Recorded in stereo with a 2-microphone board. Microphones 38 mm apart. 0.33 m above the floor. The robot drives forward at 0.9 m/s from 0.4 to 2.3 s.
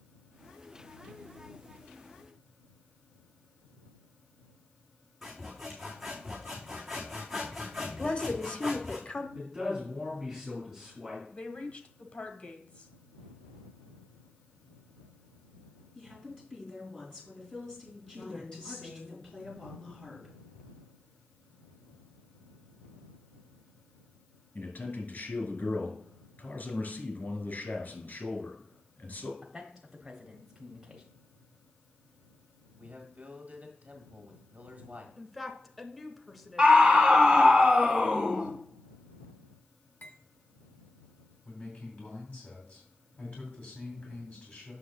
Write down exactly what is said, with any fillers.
Blessed is he that comes. It does warm me so to swipe. They reached the park gates. He happened to be there once when a Philistine giant to sing and play upon the harp. In attempting to shield the girl, Tarzan received one of the shafts in the shoulder, and so... Effect of the president's communication. We have builded a temple with pillars wide. In fact, a new person... Ow! When making blind sets, I took the same pains to show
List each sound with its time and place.
5.2 s sawing: 5° left (ahead or behind), 3.5 m
8.0 s a woman speaking: 35° left (ahead or behind), 1.0 m
9.3 s a man speaking: 5° right (ahead or behind), 4 m
11.3 s a woman speaking: 45° left (ahead or behind), 1.4 m
15.9 s a woman speaking: 15° left (ahead or behind), 4.5 m
18.1 s a woman speaking: 20° left (ahead or behind), 4.5 m
24.6 s a man speaking: 55° left (ahead or behind), 2.5 m
29.4 s a man speaking: 10° right (ahead or behind), 1.3 m
32.8 s a man speaking: 40° right (ahead or behind), 1.5 m
35.2 s a woman speaking: centre (ahead or behind), 1.0 m
36.6 s a scream: 5° right (ahead or behind), 2 m
40.0 s cutlery clinking: 65° left (ahead or behind), 1.5 m
41.5 s a man speaking: 50° left (ahead or behind), 3 m